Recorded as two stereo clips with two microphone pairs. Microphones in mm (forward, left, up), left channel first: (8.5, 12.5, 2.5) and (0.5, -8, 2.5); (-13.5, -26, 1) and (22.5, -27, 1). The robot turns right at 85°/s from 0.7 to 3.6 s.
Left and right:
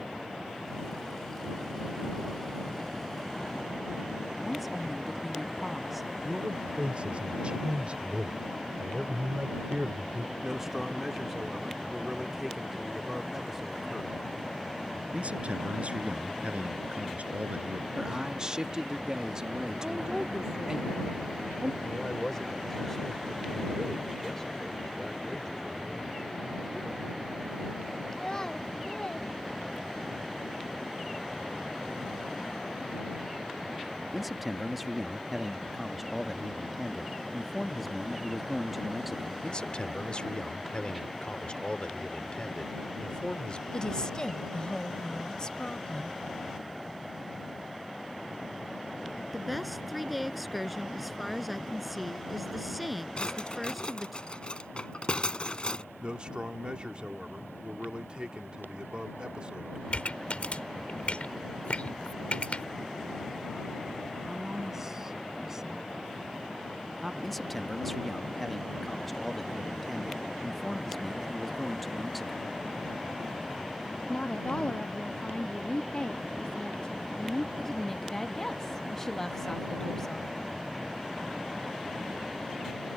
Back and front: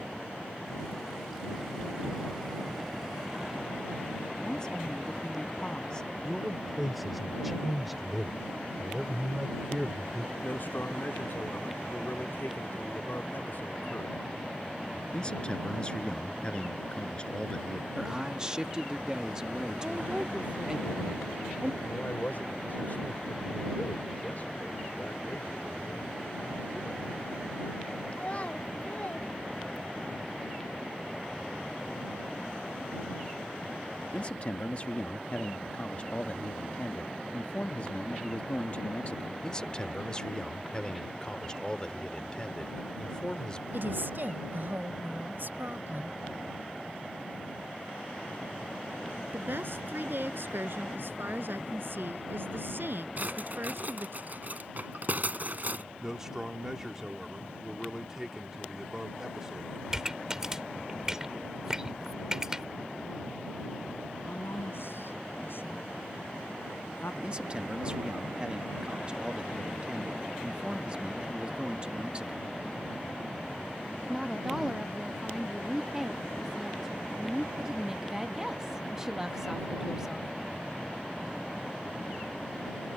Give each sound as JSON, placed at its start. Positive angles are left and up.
{"t": 4.4, "sound": "a woman speaking", "azimuth_deg": 175}
{"t": 6.2, "sound": "a man speaking", "azimuth_deg": -90}
{"t": 10.4, "sound": "a man speaking", "azimuth_deg": 180}
{"t": 15.1, "sound": "a man speaking", "azimuth_deg": -120}
{"t": 17.9, "sound": "a man speaking", "azimuth_deg": -70}
{"t": 19.8, "sound": "a woman speaking", "azimuth_deg": -50}
{"t": 21.8, "sound": "a man speaking", "azimuth_deg": 145}
{"t": 28.1, "sound": "a child speaking", "azimuth_deg": 130}
{"t": 34.1, "sound": "a man speaking", "azimuth_deg": 170}
{"t": 39.4, "sound": "a man speaking", "azimuth_deg": 110}
{"t": 43.7, "sound": "a woman speaking", "azimuth_deg": 20}
{"t": 49.3, "sound": "a woman speaking", "azimuth_deg": -20}
{"t": 53.2, "sound": "a drawer", "azimuth_deg": 35}
{"t": 56.0, "sound": "a man speaking", "azimuth_deg": -80}
{"t": 59.9, "sound": "a pop", "azimuth_deg": 70}
{"t": 64.3, "sound": "a woman speaking", "azimuth_deg": 180}
{"t": 67.2, "sound": "a man speaking", "azimuth_deg": -5}
{"t": 74.1, "sound": "a woman speaking", "azimuth_deg": 70}
{"t": 77.6, "sound": "a woman speaking", "azimuth_deg": 45}